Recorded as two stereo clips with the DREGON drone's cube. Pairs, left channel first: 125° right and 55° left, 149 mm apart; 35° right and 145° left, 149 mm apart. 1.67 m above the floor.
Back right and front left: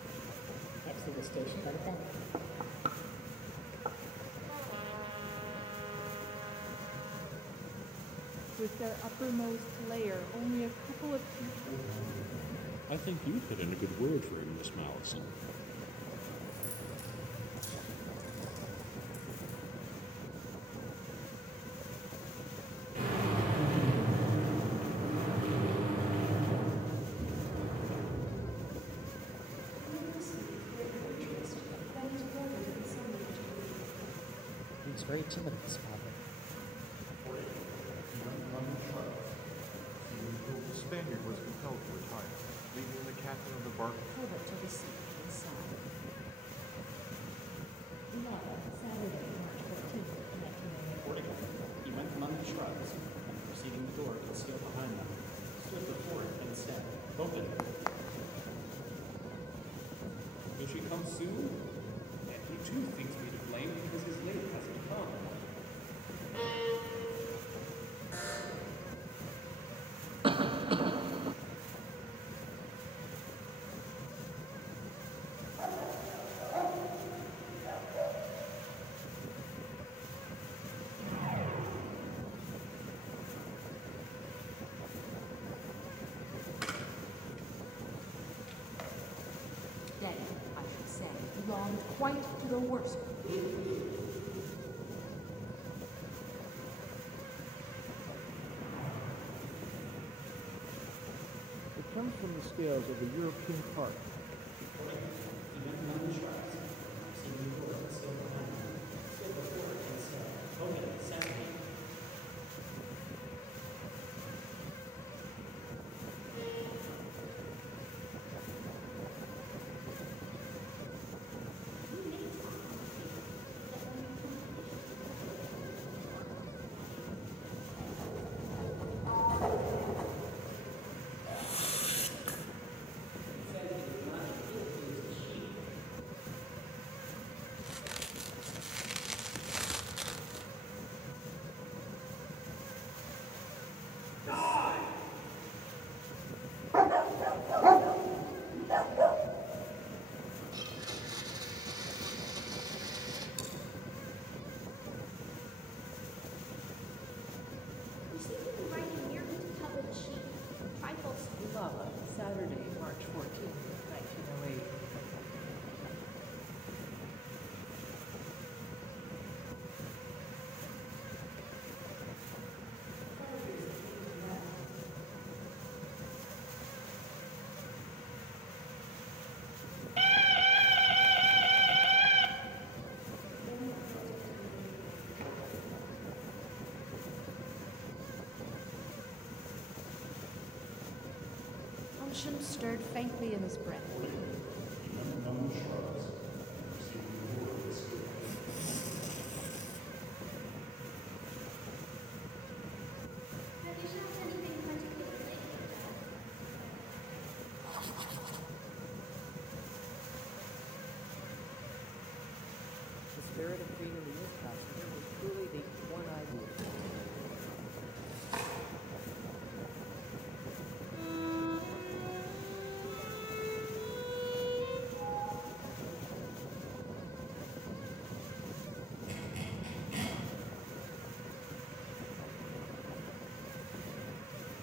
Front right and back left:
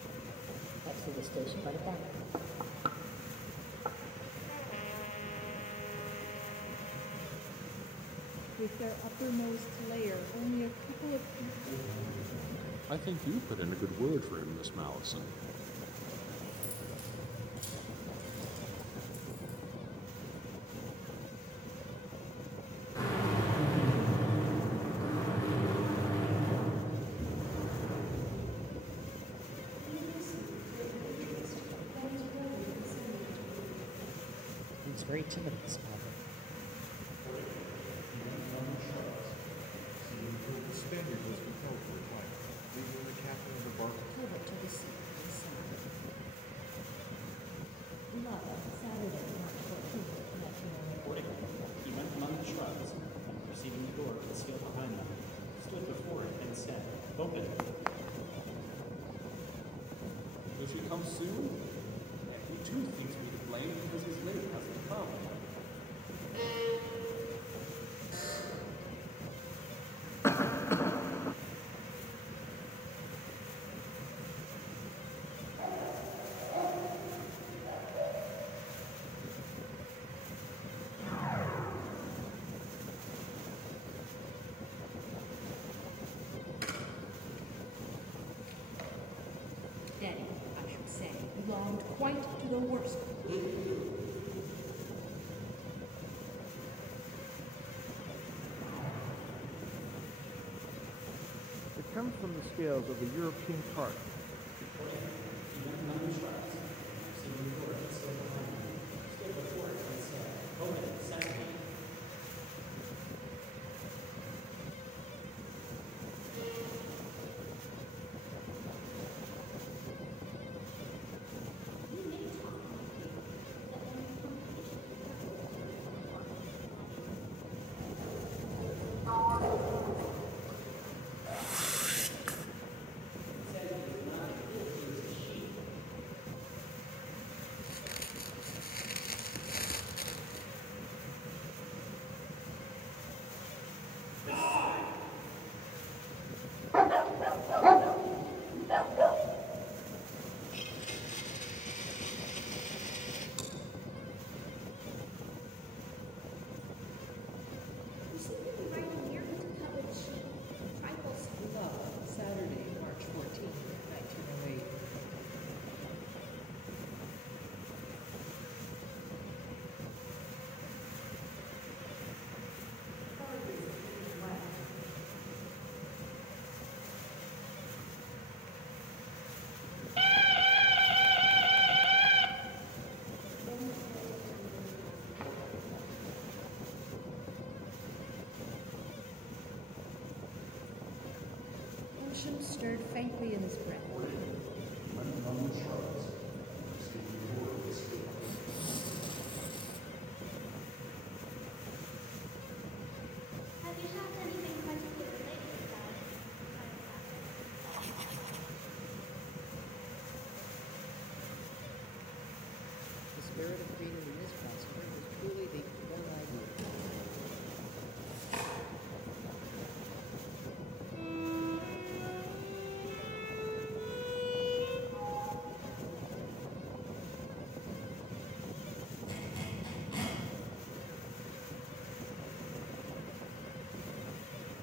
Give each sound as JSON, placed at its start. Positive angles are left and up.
{"t": 0.8, "sound": "a woman speaking", "azimuth_deg": -155, "distance_m": 2.5}
{"t": 2.3, "sound": "knocking", "azimuth_deg": 100, "distance_m": 1.1}
{"t": 4.5, "sound": "a trumpet", "azimuth_deg": 0, "distance_m": 1.0}
{"t": 8.6, "sound": "a woman speaking", "azimuth_deg": -25, "distance_m": 0.6}
{"t": 11.3, "sound": "a man speaking", "azimuth_deg": -75, "distance_m": 5.0}
{"t": 12.9, "sound": "a man speaking", "azimuth_deg": -155, "distance_m": 0.7}
{"t": 16.4, "sound": "keys jangling", "azimuth_deg": 170, "distance_m": 6.5}
{"t": 22.9, "sound": "a drill", "azimuth_deg": 30, "distance_m": 8.0}
{"t": 29.8, "sound": "a woman speaking", "azimuth_deg": 145, "distance_m": 8.5}
{"t": 34.8, "sound": "a man speaking", "azimuth_deg": 175, "distance_m": 1.1}
{"t": 37.2, "sound": "a man speaking", "azimuth_deg": -20, "distance_m": 7.5}
{"t": 40.7, "sound": "a man speaking", "azimuth_deg": -45, "distance_m": 1.7}
{"t": 44.1, "sound": "a woman speaking", "azimuth_deg": -15, "distance_m": 2.0}
{"t": 48.1, "sound": "a woman speaking", "azimuth_deg": -85, "distance_m": 1.8}
{"t": 51.0, "sound": "a man speaking", "azimuth_deg": 5, "distance_m": 3.0}
{"t": 57.6, "sound": "a crack", "azimuth_deg": -140, "distance_m": 0.7}
{"t": 60.6, "sound": "a man speaking", "azimuth_deg": -155, "distance_m": 3.0}
{"t": 66.3, "sound": "a violin", "azimuth_deg": 155, "distance_m": 4.0}
{"t": 68.1, "sound": "a buzzer", "azimuth_deg": -50, "distance_m": 4.5}
{"t": 70.2, "sound": "a cough", "azimuth_deg": 30, "distance_m": 0.5}
{"t": 75.6, "sound": "a dog barking", "azimuth_deg": 135, "distance_m": 4.5}
{"t": 81.0, "sound": "a whoosh", "azimuth_deg": 35, "distance_m": 1.0}
{"t": 86.6, "sound": "a camera shutter", "azimuth_deg": 140, "distance_m": 3.0}
{"t": 90.0, "sound": "a woman speaking", "azimuth_deg": 170, "distance_m": 3.0}
{"t": 93.2, "sound": "a blender", "azimuth_deg": 100, "distance_m": 4.0}
{"t": 98.5, "sound": "a whoosh", "azimuth_deg": -95, "distance_m": 5.5}
{"t": 101.8, "sound": "a man speaking", "azimuth_deg": 70, "distance_m": 0.5}
{"t": 104.8, "sound": "a man speaking", "azimuth_deg": 95, "distance_m": 7.0}
{"t": 111.2, "sound": "a finger snap", "azimuth_deg": -60, "distance_m": 2.5}
{"t": 116.3, "sound": "a violin", "azimuth_deg": 165, "distance_m": 6.5}
{"t": 121.8, "sound": "a woman speaking", "azimuth_deg": 15, "distance_m": 4.0}
{"t": 127.7, "sound": "writing", "azimuth_deg": 150, "distance_m": 4.5}
{"t": 129.1, "sound": "a sliding door", "azimuth_deg": -150, "distance_m": 0.5}
{"t": 131.3, "sound": "a whoosh", "azimuth_deg": -130, "distance_m": 1.8}
{"t": 133.3, "sound": "a man speaking", "azimuth_deg": 0, "distance_m": 4.0}
{"t": 137.6, "sound": "a crack", "azimuth_deg": -30, "distance_m": 1.4}
{"t": 144.3, "sound": "a shout", "azimuth_deg": 165, "distance_m": 7.0}
{"t": 146.7, "sound": "a dog barking", "azimuth_deg": 75, "distance_m": 1.0}
{"t": 150.5, "sound": "a blender", "azimuth_deg": -5, "distance_m": 1.9}
{"t": 153.4, "sound": "chewing", "azimuth_deg": 60, "distance_m": 5.0}
{"t": 158.1, "sound": "a woman speaking", "azimuth_deg": 150, "distance_m": 3.5}
{"t": 161.4, "sound": "a woman speaking", "azimuth_deg": -45, "distance_m": 3.0}
{"t": 173.2, "sound": "a woman speaking", "azimuth_deg": 40, "distance_m": 8.0}
{"t": 180.0, "sound": "a scream", "azimuth_deg": 100, "distance_m": 1.7}
{"t": 183.4, "sound": "a woman speaking", "azimuth_deg": -125, "distance_m": 8.5}
{"t": 185.2, "sound": "a thud", "azimuth_deg": 65, "distance_m": 7.0}
{"t": 192.0, "sound": "a woman speaking", "azimuth_deg": 145, "distance_m": 1.8}
{"t": 193.9, "sound": "a man speaking", "azimuth_deg": 85, "distance_m": 9.5}
{"t": 198.2, "sound": "tearing paper", "azimuth_deg": -90, "distance_m": 1.9}
{"t": 203.6, "sound": "a woman speaking", "azimuth_deg": 45, "distance_m": 5.5}
{"t": 207.6, "sound": "writing", "azimuth_deg": 110, "distance_m": 1.0}
{"t": 213.2, "sound": "a man speaking", "azimuth_deg": -50, "distance_m": 0.9}
{"t": 216.6, "sound": "a drawer", "azimuth_deg": 115, "distance_m": 8.5}
{"t": 220.9, "sound": "a violin", "azimuth_deg": 110, "distance_m": 3.0}
{"t": 224.9, "sound": "a sliding door", "azimuth_deg": 75, "distance_m": 10.0}
{"t": 229.1, "sound": "a zipper", "azimuth_deg": 25, "distance_m": 6.5}